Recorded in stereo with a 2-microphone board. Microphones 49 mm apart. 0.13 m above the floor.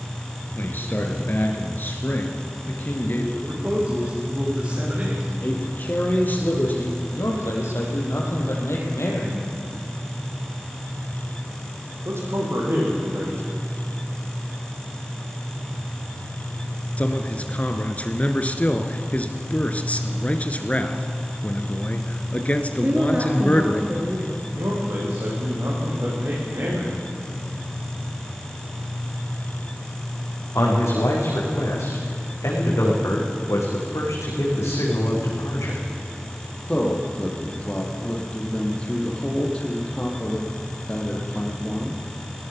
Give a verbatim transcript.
When he started back in the spring, the king gave the proposals will disseminate a curious liberty in your place. I do nothing but make merry. Let's comprehend. Some of his comrades remember still his bursts of righteous wrath when a boy against the wanton murdering. In your place, I do nothing but make merry. On his wife's request, Ennidathilford was the first to give the signal of departure. So, Flip-Flop lifted them through the hole to the top of Battered Plant One.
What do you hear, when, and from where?
0.6 s a man speaking: 45° left (ahead or behind), 2.5 m
3.3 s a man speaking: 30° right (ahead or behind), 9.5 m
5.4 s a man speaking: 40° left (ahead or behind), 4 m
7.0 s a man speaking: 70° left (ahead or behind), 5.5 m
12.1 s a man speaking: 60° right (ahead or behind), 5.5 m
17.0 s a man speaking: 30° left (ahead or behind), 1.6 m
22.8 s a woman speaking: 35° right (ahead or behind), 2.5 m
24.4 s a man speaking: 70° right (ahead or behind), 6 m
30.6 s a man speaking: 80° left, 7 m
36.7 s a man speaking: 20° left (ahead or behind), 3.5 m